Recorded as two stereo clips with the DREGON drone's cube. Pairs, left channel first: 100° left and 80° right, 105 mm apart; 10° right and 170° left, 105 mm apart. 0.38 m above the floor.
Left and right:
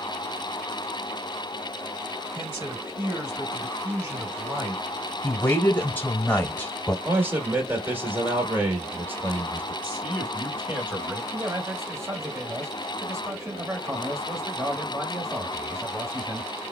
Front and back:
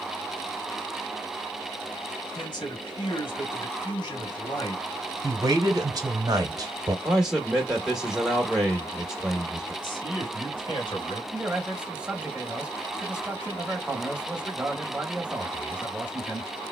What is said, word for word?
Hence it appears that the diffusion of light... He waited until night, but... I submit that this is an outrage, exclaimed Wickett. See if you can't arrange... Your efforts to subjugate us to destruction of our commerce was regarded by the authorities at Washington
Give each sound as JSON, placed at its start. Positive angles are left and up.
{"t": 2.4, "sound": "a man speaking", "azimuth_deg": -20, "distance_m": 1.8}
{"t": 5.2, "sound": "a man speaking", "azimuth_deg": 155, "distance_m": 1.0}
{"t": 7.0, "sound": "a man speaking", "azimuth_deg": -115, "distance_m": 0.9}
{"t": 9.8, "sound": "a man speaking", "azimuth_deg": -5, "distance_m": 2.0}
{"t": 11.3, "sound": "a man speaking", "azimuth_deg": -120, "distance_m": 1.0}